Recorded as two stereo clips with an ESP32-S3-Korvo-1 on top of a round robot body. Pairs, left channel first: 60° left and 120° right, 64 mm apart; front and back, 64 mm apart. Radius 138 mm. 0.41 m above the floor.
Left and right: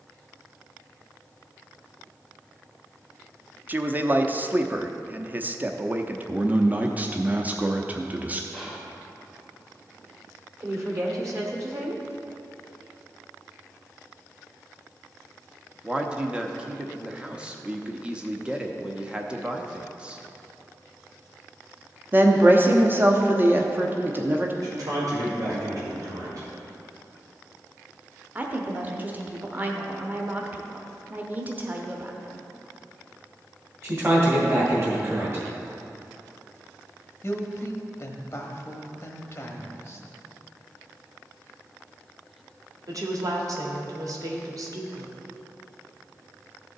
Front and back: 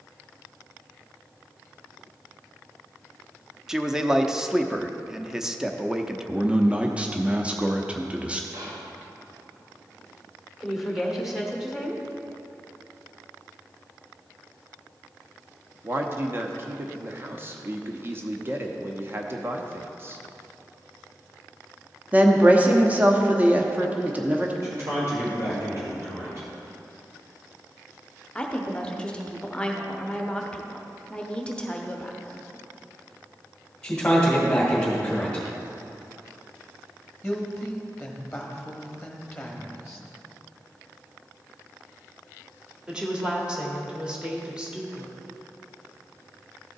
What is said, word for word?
She was a light sleeper, and his step awakened her. There were no nights to mask our attempted escape. Can you forget you said such a thing? Why did you not keep it in the house where you could easily get it when you had to buy things? Then, bracing himself for the effort, he delivered. She tried to get back into the current. I think the most interesting people I know are my rock people, and I need to tell you about them. She tried to get back into the current. Guilty and baffled and antagonist. But she was lapsing into a state of stupor.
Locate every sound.
3.7 s a man speaking: 105° right, 0.8 m
6.3 s a man speaking: 135° right, 0.8 m
8.5 s whispering: 155° left, 2 m
10.6 s a woman speaking: 95° right, 2 m
15.8 s a man speaking: straight behind, 0.9 m
22.1 s a woman speaking: 135° right, 1.1 m
24.6 s a man speaking: 135° right, 2 m
28.4 s a woman speaking: 70° right, 1.0 m
33.8 s a man speaking: 75° right, 2 m
37.2 s a woman speaking: 75° left, 1.3 m
42.9 s a woman speaking: 105° right, 1.7 m